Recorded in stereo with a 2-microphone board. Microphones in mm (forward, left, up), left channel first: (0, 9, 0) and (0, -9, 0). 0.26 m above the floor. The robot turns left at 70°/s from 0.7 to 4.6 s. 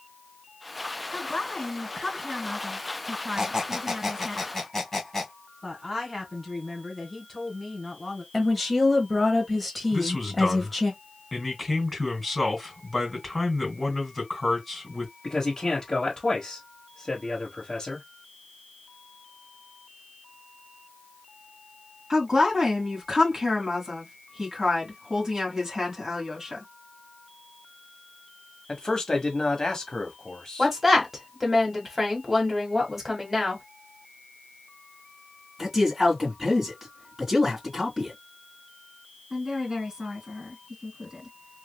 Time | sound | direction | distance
1.1 | a woman speaking | 130° left | 2.5 m
3.4 | a squeak | 50° right (ahead or behind) | 1.6 m
5.6 | a woman speaking | centre (ahead or behind) | 2 m
8.3 | a woman speaking | 5° right (ahead or behind) | 1.2 m
9.9 | a man speaking | 5° right (ahead or behind) | 2.5 m
15.2 | a man speaking | 35° left (ahead or behind) | 1.2 m
22.1 | a woman speaking | 40° right (ahead or behind) | 2 m
28.7 | a man speaking | 40° left (ahead or behind) | 1.1 m
30.6 | a woman speaking | 20° right (ahead or behind) | 1.5 m
35.6 | a man speaking | 25° right (ahead or behind) | 2 m
39.3 | a woman speaking | 50° right (ahead or behind) | 2.5 m